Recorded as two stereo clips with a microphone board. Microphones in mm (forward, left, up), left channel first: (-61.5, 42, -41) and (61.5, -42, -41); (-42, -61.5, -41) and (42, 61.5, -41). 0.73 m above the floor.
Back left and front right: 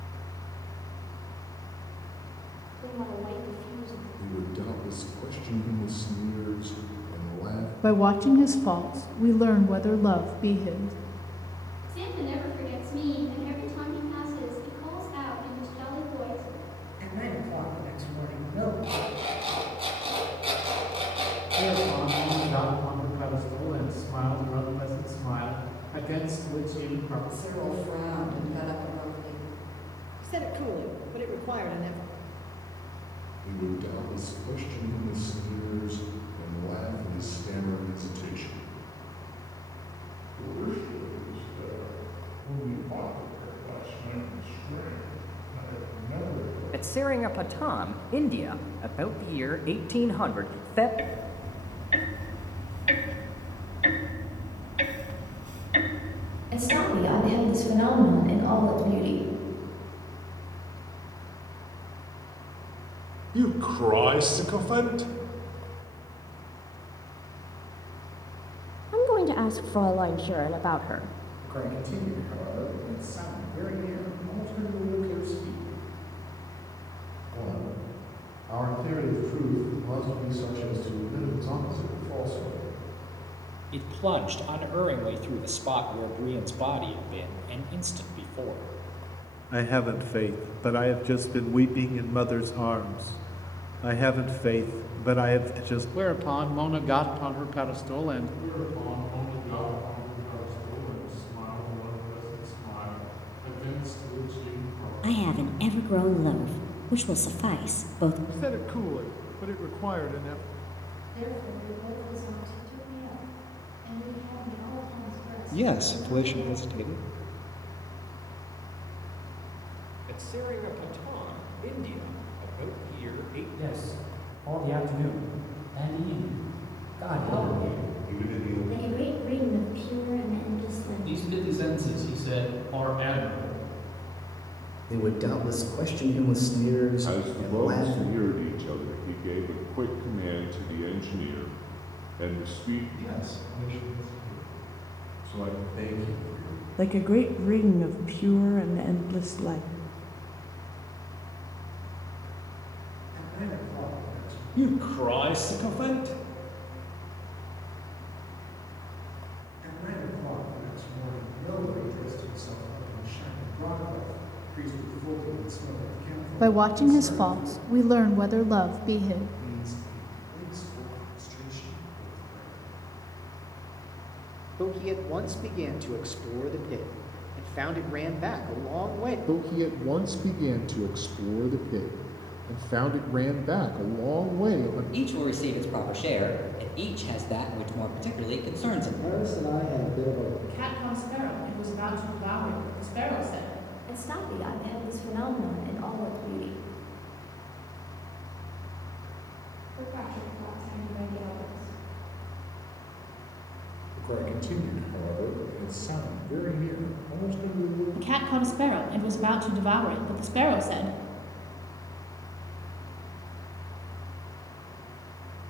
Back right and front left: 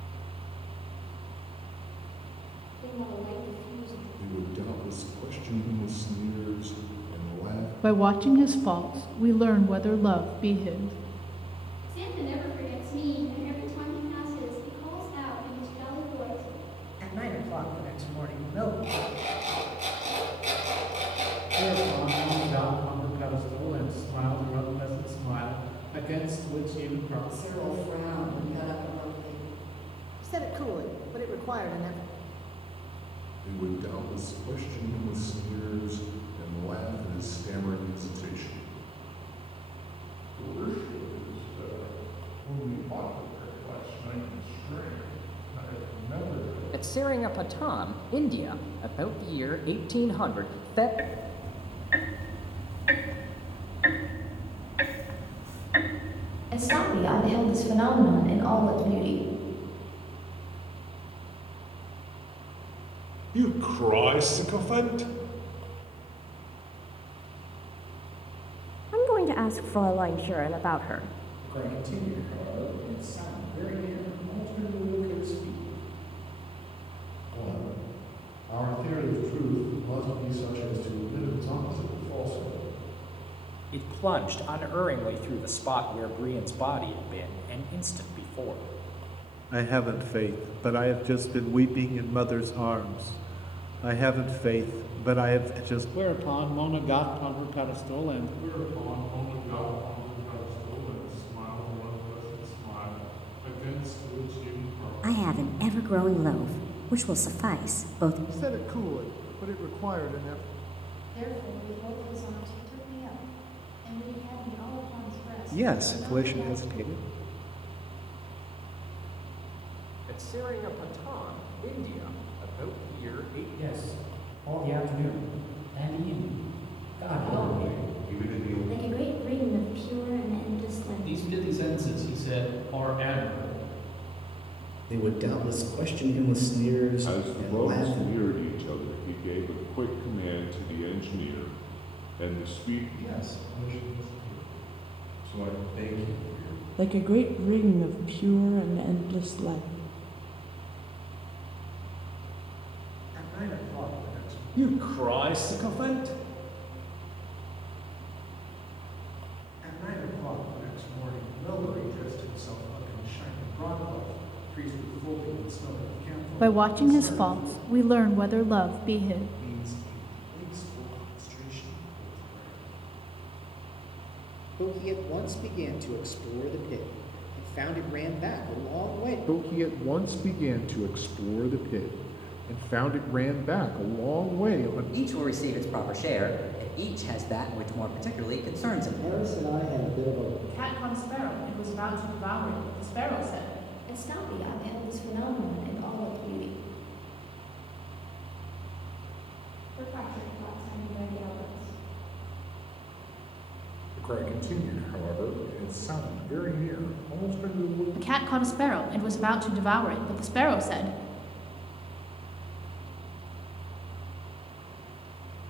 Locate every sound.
2.8 s a woman speaking: 100° right, 2.5 m; by 4.1 s 140° right, 2.5 m
4.2 s a man speaking: 90° left, 2.5 m
7.8 s a woman speaking: 120° left, 0.5 m
11.9 s a woman speaking: 85° right, 6.5 m
17.0 s a man speaking: 40° right, 3 m
18.8 s an alarm clock: 20° left, 3 m
21.6 s a man speaking: 75° left, 5 m
27.3 s a woman speaking: 20° left, 4 m
30.2 s a man speaking: 10° right, 1.4 m
33.4 s a man speaking: 130° left, 2.5 m
40.4 s a man speaking: straight ahead, 4.5 m
46.7 s a man speaking: 155° right, 0.7 m
51.0 s ticking: 15° right, 0.9 m
56.5 s a woman speaking: 30° right, 4 m
63.3 s a man speaking: 20° left, 1.3 m
68.9 s a woman speaking: 175° left, 0.5 m
71.4 s a man speaking: 40° left, 4.5 m
77.3 s a man speaking: 95° right, 4.5 m
83.7 s a man speaking: 55° right, 1.0 m
89.5 s a man speaking: 100° left, 0.5 m
96.0 s a man speaking: 130° right, 0.9 m
98.4 s a man speaking: 100° left, 5 m
105.0 s a woman speaking: 120° left, 0.8 m
108.3 s a man speaking: 80° left, 0.7 m
111.1 s a woman speaking: 40° right, 4.5 m
115.5 s a man speaking: 125° left, 0.7 m
120.1 s a man speaking: 10° right, 1.7 m
123.6 s a man speaking: 30° left, 4 m
127.2 s a man speaking: 55° right, 7 m
128.7 s a woman speaking: 145° left, 2.5 m
131.0 s a man speaking: 85° right, 4 m
134.9 s a man speaking: 80° left, 2 m
137.0 s a man speaking: 85° right, 0.8 m
142.9 s a man speaking: 110° right, 6 m
145.2 s a man speaking: 35° left, 4 m
146.8 s a woman speaking: 80° left, 0.5 m
153.1 s a man speaking: 120° left, 4 m
154.6 s a man speaking: 105° left, 1.0 m
159.6 s a man speaking: 45° right, 5.5 m
166.4 s a woman speaking: straight ahead, 0.5 m
169.4 s a man speaking: 85° left, 3.5 m
174.6 s a man speaking: 120° right, 1.2 m
179.3 s a man speaking: 55° right, 0.7 m
184.9 s a man speaking: 170° left, 1.6 m
189.0 s a man speaking: 95° left, 1.4 m
190.4 s a woman speaking: 50° right, 4 m
193.9 s a woman speaking: 140° right, 2.5 m
199.8 s a woman speaking: 75° right, 3.5 m
204.0 s a man speaking: 160° left, 2.0 m
207.9 s a woman speaking: 35° right, 1.3 m